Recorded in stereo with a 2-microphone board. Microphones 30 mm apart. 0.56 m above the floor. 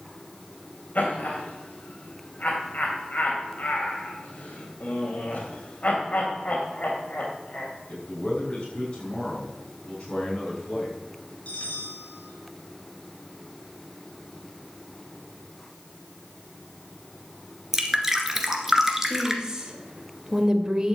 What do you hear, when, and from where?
0.9 s laughter: 55° left (ahead or behind), 3 m
7.9 s a man speaking: 30° left (ahead or behind), 6.5 m
11.4 s a bell: 60° left (ahead or behind), 7 m
17.7 s dripping: 15° right (ahead or behind), 1.8 m
19.1 s a woman speaking: 25° right (ahead or behind), 1.9 m